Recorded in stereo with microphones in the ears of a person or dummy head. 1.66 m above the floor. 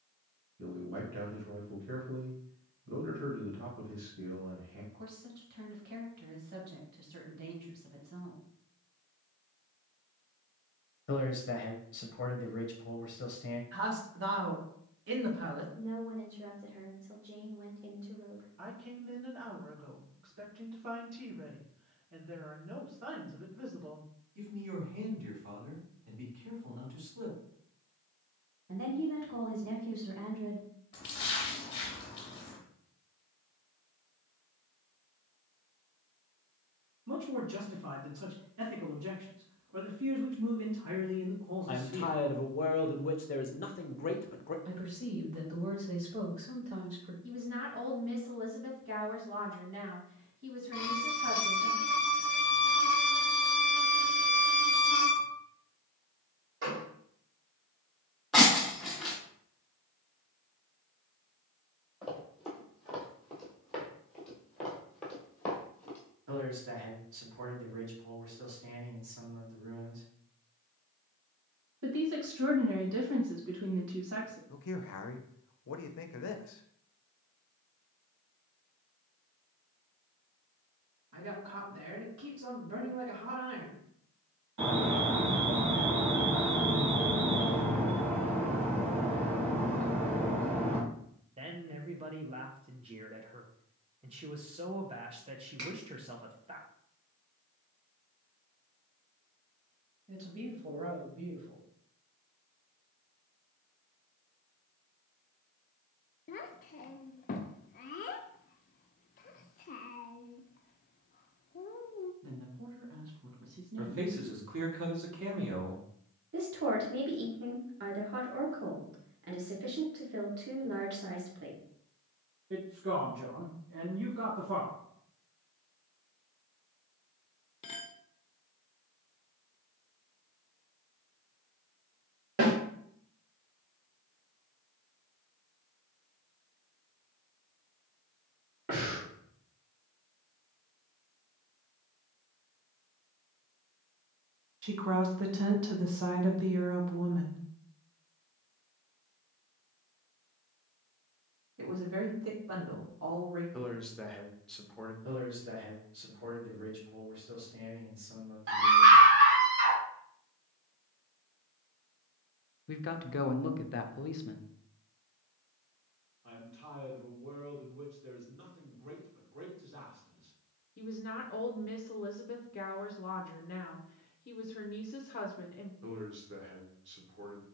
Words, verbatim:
Gently wipe down his rifle carefully, Goat returned to the top of his scale and hand. Of course, such a turn of character is subject to certain dangers of its own. Pillars that had supported the ridge pole were still standing. Hast thou in the palace? No one interrupted her until Jane went into Rogue. I came in an hour ago, expecting to find tea ready, and there are no signs of it visible. Give me your hand, dear father, and be careful not to slip. And then he let call his nephew Sir Andred. Much more justified than such ethical objections are the fears which move entirely in the causal sphere. I am tired of a world in which there is nothing great but great. I perceived that the words they spoke sometimes pro- He was not old Miss Elizabeth Gower's lodger now. He was her niece's husband, and Pillars that had supported the ridge pole were still standing in some of the ruins. But these extraordinary differences between the two sexes. Look here, Harry. What do you think of this? I got caught there, and it keeps on burning like a hot iron. Then everybody laughed and jeered at her, and she was so abashed that she wished herself a thousand. It's a beautiful road, beautiful. Then the porter asked what was his name. Her face is as clear-cut as a cameo. This torte may be eaten either hot or cold, and is sufficient to fill two large-sized plates. It's gone, John, and you've got the farm. She crossed the tent to the side of the Arab woman. It was a very thick bundle, all raked. Pillars that had supported pillars that had supported the ridge pole were still standing in some of the ruins. We've got to go and look at that policeman. I am tired of a world in which there is nothing great but great disasters. He was not old Miss Elizabeth Gower's lodger now. He was her niece's husband, and pillars that had supported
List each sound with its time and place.
0.6 s a man speaking: 55° right (ahead or behind), 1.7 m
4.9 s a woman speaking: 50° right (ahead or behind), 1.5 m
11.1 s a man speaking: 55° left (ahead or behind), 0.8 m
13.7 s a man speaking: 60° right (ahead or behind), 1.0 m
15.8 s a woman speaking: 25° right (ahead or behind), 1.0 m
18.6 s a woman speaking: 70° right (ahead or behind), 2 m
24.4 s a man speaking: 75° right (ahead or behind), 2.5 m
28.7 s a woman speaking: 55° right (ahead or behind), 1.8 m
30.9 s a splash: 25° left (ahead or behind), 1.1 m
37.1 s a man speaking: 80° right, 2 m
41.7 s a man speaking: 40° left (ahead or behind), 0.7 m
44.6 s a woman speaking: 35° right (ahead or behind), 1.3 m
47.2 s a woman speaking: 50° right (ahead or behind), 1.9 m
50.7 s a violin: 70° left (ahead or behind), 0.8 m
56.6 s a gunshot: 65° right (ahead or behind), 2.5 m
58.3 s breaking glass: centre (ahead or behind), 1.0 m
62.0 s running footsteps: centre (ahead or behind), 1.9 m; by 66.0 s 10° left (ahead or behind), 1.9 m
66.3 s a man speaking: 75° right (ahead or behind), 2.5 m
71.8 s a woman speaking: 70° right (ahead or behind), 1.3 m
74.5 s a man speaking: 65° left (ahead or behind), 0.6 m
81.1 s a woman speaking: 80° right, 2 m
84.6 s an alarm: 65° right (ahead or behind), 2 m
91.4 s a man speaking: 30° right (ahead or behind), 0.7 m
95.6 s a finger snap: 60° right (ahead or behind), 2.5 m
100.1 s a man speaking: 40° right (ahead or behind), 1.3 m
106.3 s a child speaking: 40° left (ahead or behind), 0.5 m
112.2 s a woman speaking: 70° right (ahead or behind), 1.3 m
113.8 s a man speaking: 70° right (ahead or behind), 1.5 m
116.3 s a woman speaking: 60° right (ahead or behind), 1.3 m
122.5 s a man speaking: 55° right (ahead or behind), 0.9 m
127.6 s a clink: 30° left (ahead or behind), 0.8 m
132.4 s a snare drum: 50° right (ahead or behind), 1.8 m
138.7 s breathing: 40° right (ahead or behind), 1.6 m
144.6 s a woman speaking: 65° right (ahead or behind), 0.8 m
151.6 s a woman speaking: 75° right (ahead or behind), 2 m
153.5 s a man speaking: centre (ahead or behind), 0.8 m
155.0 s a man speaking: 65° right (ahead or behind), 1.5 m
158.5 s a scream: 65° right (ahead or behind), 1.9 m
162.7 s a man speaking: 50° left (ahead or behind), 0.6 m
166.2 s a man speaking: 70° right (ahead or behind), 2 m
170.8 s a woman speaking: 45° left (ahead or behind), 0.6 m
175.8 s a man speaking: 65° right (ahead or behind), 1.4 m